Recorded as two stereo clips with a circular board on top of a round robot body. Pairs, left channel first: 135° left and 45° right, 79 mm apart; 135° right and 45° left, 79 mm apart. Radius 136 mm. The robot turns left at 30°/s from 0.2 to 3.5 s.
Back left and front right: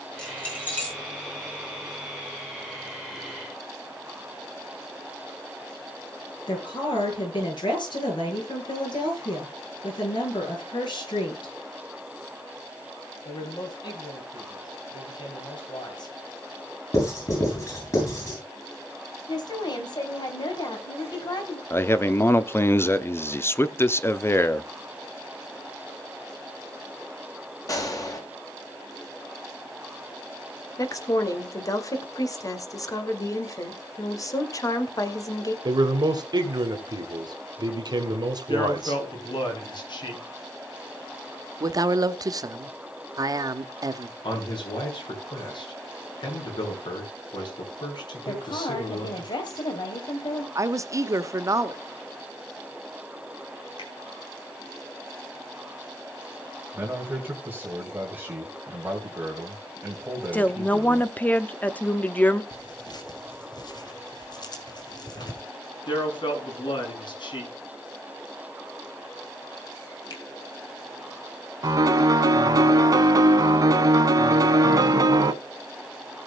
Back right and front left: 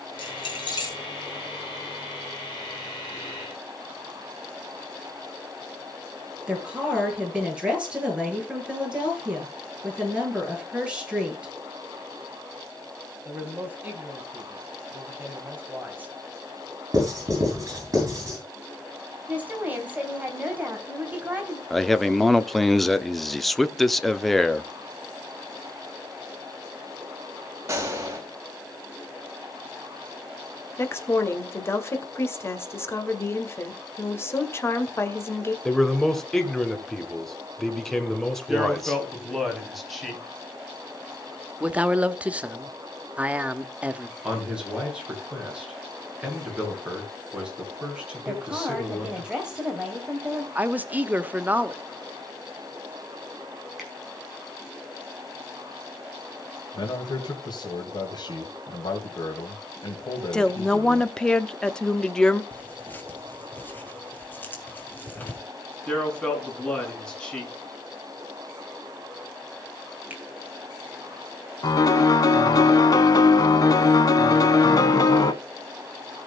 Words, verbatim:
The card had been addressed to the lady from Philadelphia with the number of her street. They were the most ignorant people. They became the most wise. Mister Williams said he had no doubt you would be glad to... I have a monoplane that is the swiftest ever. Next morning, the Delphic priestess discovered the infant and was so charmed by his engagement. They were the most ignorant of peoples. They became the most wise. Darrow felt the blood in his cheek. With our love to son, I am everything. On his wife's request, Henry de Villefort was the first to give the city one. Addressed to the lady from Philadelphia. I was eager for knowledge. Then Arthur took the sword by the sheath and by the girdle and pulled it. Still, no one appeared at whom the germ. Darrow felt the blood in his cheek.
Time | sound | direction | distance
0.2 | keys jangling | 145° right | 7 m
6.5 | a woman speaking | 120° left | 7.5 m
13.2 | a man speaking | 110° left | 3 m
16.9 | writing | 90° left | 8.5 m
19.3 | a woman speaking | 115° left | 3 m
21.7 | a man speaking | 140° left | 1.0 m
27.7 | a gunshot | 95° left | 3.5 m
30.8 | a woman speaking | 170° left | 2 m
35.6 | a man speaking | 50° right | 2.5 m
38.5 | a man speaking | 135° left | 4.5 m
41.6 | a man speaking | 25° right | 1.2 m
44.2 | a man speaking | 120° left | 7 m
48.2 | a woman speaking | 125° left | 2.5 m
50.5 | a woman speaking | 15° right | 1.3 m
53.8 | a finger snap | 130° left | 4.5 m
56.7 | a man speaking | 115° right | 3 m
60.3 | a woman speaking | 160° left | 1.0 m
62.5 | tearing paper | 160° left | 2.5 m
65.9 | a man speaking | 145° left | 5.5 m
70.1 | a finger snap | 115° left | 3.5 m
71.6 | a piano | 90° right | 1.0 m